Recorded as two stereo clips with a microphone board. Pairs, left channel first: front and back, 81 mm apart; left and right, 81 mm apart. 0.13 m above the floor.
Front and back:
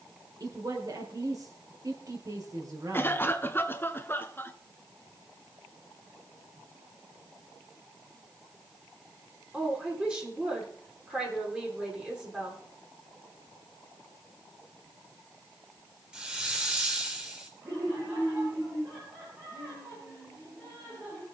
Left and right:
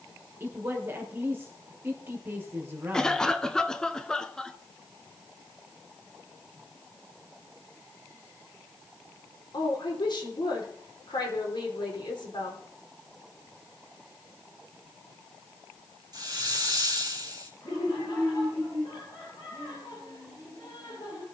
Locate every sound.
0.4 s a woman speaking: 145° right, 3.5 m
2.9 s a cough: 20° left, 1.1 m
9.5 s a woman speaking: 105° left, 5.5 m
16.1 s a hiss: 105° right, 3 m
17.6 s laughter: 120° left, 6.5 m